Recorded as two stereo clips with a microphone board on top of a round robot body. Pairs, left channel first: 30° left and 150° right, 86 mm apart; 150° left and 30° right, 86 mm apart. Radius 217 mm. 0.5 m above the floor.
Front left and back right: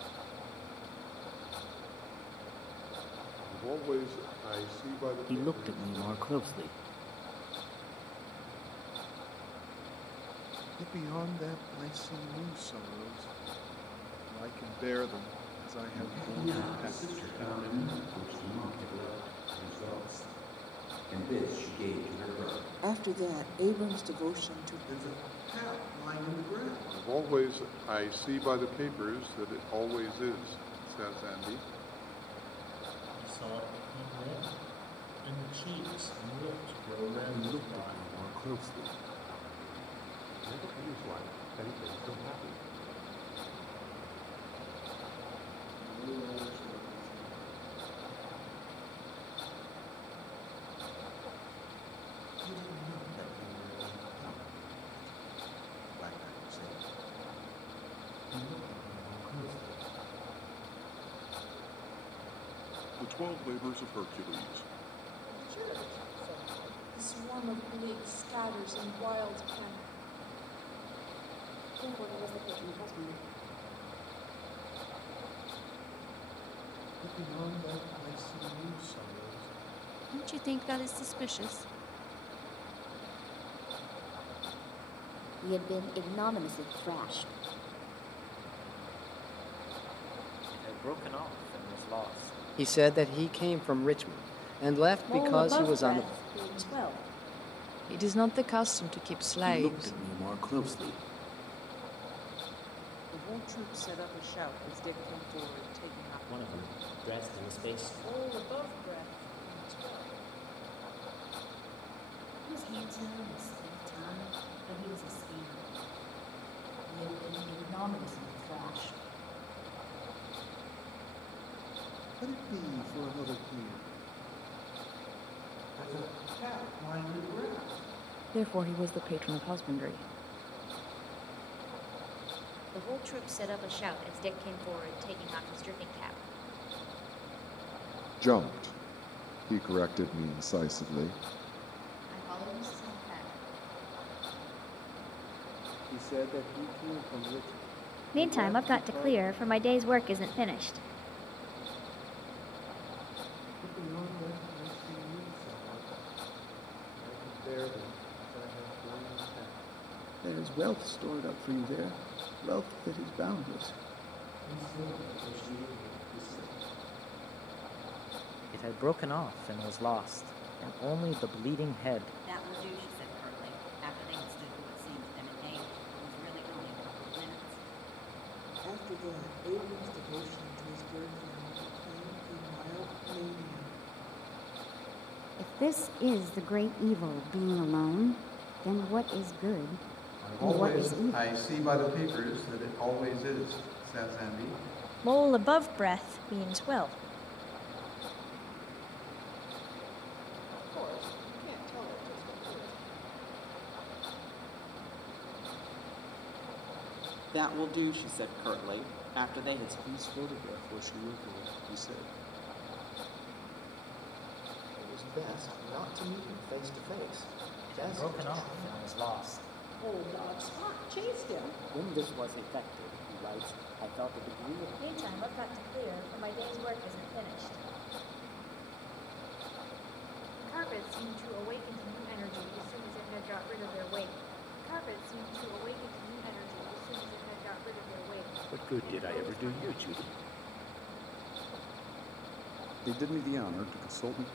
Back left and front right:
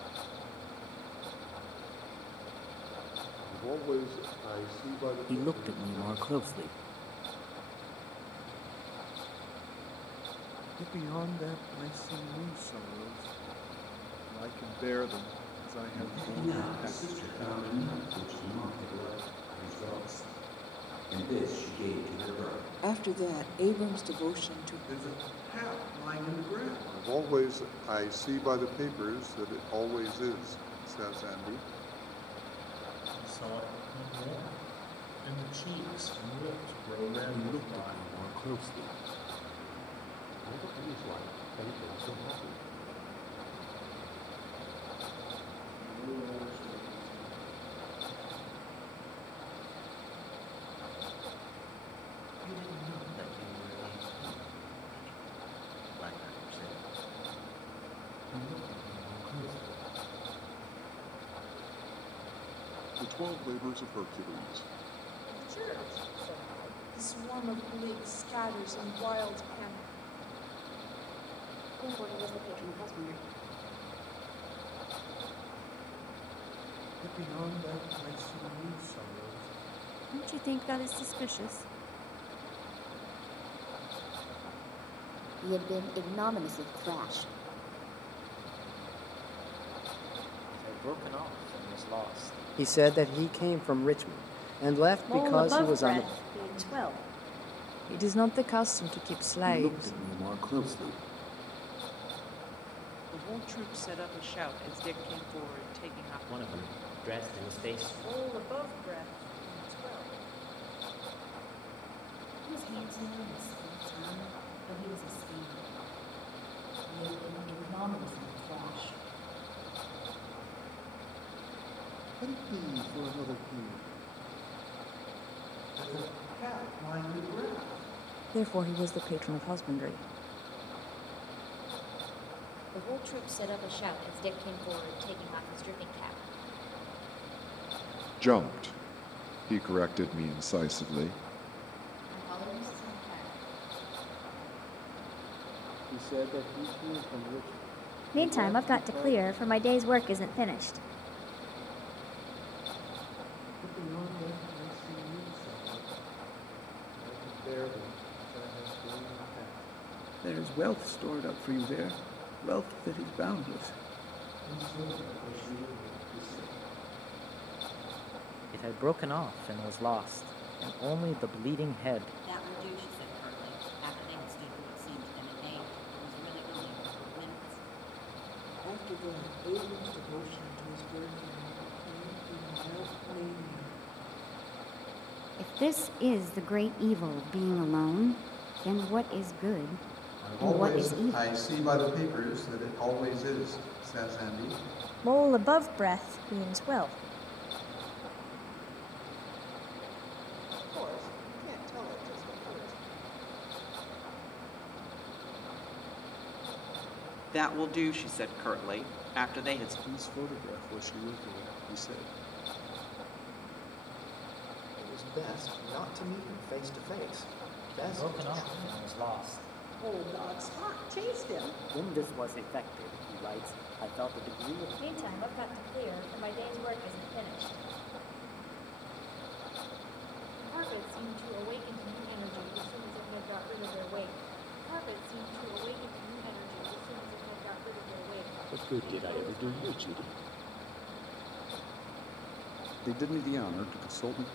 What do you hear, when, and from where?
3.4 s a man speaking: 130° left, 1.5 m; by 6.3 s 120° left, 3 m
5.3 s a man speaking: 80° right, 0.9 m
10.8 s a man speaking: 130° left, 1.4 m
15.9 s a man speaking: 105° left, 10 m
22.8 s a woman speaking: 175° left, 1.5 m
24.9 s a man speaking: 85° left, 9.5 m
26.9 s a man speaking: 75° right, 1.6 m
33.2 s a man speaking: 175° right, 5 m
37.3 s a man speaking: 170° left, 1.5 m
40.4 s a man speaking: 145° left, 2.5 m
45.8 s a man speaking: 10° right, 9 m
52.4 s a man speaking: 75° left, 4.5 m
58.3 s a man speaking: 5° left, 6 m
63.0 s a man speaking: 30° right, 0.9 m
65.3 s a woman speaking: 170° right, 3.5 m
66.9 s a woman speaking: 175° right, 3.5 m
71.8 s a woman speaking: 50° left, 3 m
77.0 s a man speaking: 30° left, 3 m
80.1 s a woman speaking: 125° left, 0.9 m
85.4 s a woman speaking: 10° left, 1.3 m
90.5 s a man speaking: 30° right, 1.9 m
92.6 s a man speaking: 110° left, 0.9 m
95.1 s a woman speaking: 45° left, 2.5 m
97.9 s a woman speaking: 130° left, 0.7 m
99.5 s a man speaking: 60° right, 2 m
103.1 s a woman speaking: 70° left, 1.9 m
106.3 s a man speaking: 45° left, 2 m
108.0 s a woman speaking: 35° left, 3.5 m
112.5 s a woman speaking: 125° left, 8 m
116.9 s a woman speaking: 20° right, 5.5 m
122.2 s a man speaking: 15° right, 2.5 m
125.8 s a man speaking: 90° left, 5 m
128.3 s a woman speaking: 155° left, 0.9 m
132.7 s a woman speaking: 130° left, 2.5 m
138.2 s a man speaking: 60° left, 1.0 m
142.1 s a woman speaking: 125° left, 7 m
145.9 s a man speaking: 25° right, 1.3 m
148.1 s a woman speaking: 145° left, 1.1 m
153.6 s a man speaking: 95° left, 3 m
160.2 s a man speaking: 155° right, 1.3 m
164.5 s a man speaking: 45° left, 5.5 m
168.5 s a man speaking: 5° left, 0.7 m
172.2 s a woman speaking: 145° left, 7 m
178.6 s a woman speaking: 160° left, 2.5 m
185.4 s a woman speaking: 60° left, 1.1 m
190.2 s a man speaking: 105° left, 6 m
195.0 s a woman speaking: 65° right, 1.0 m
200.5 s a woman speaking: 15° left, 3 m
207.3 s a woman speaking: 130° right, 1.7 m
209.8 s a man speaking: straight behind, 1.6 m
214.8 s a man speaking: 175° right, 3 m
217.7 s a man speaking: 20° right, 3.5 m
219.8 s a woman speaking: 25° left, 2.5 m
221.7 s a man speaking: 150° right, 1.9 m
224.8 s a woman speaking: 160° left, 3.5 m
230.4 s a woman speaking: 25° right, 3.5 m
234.6 s a woman speaking: 15° right, 2.5 m
238.5 s a man speaking: 35° right, 1.7 m
242.8 s a man speaking: 175° left, 1.4 m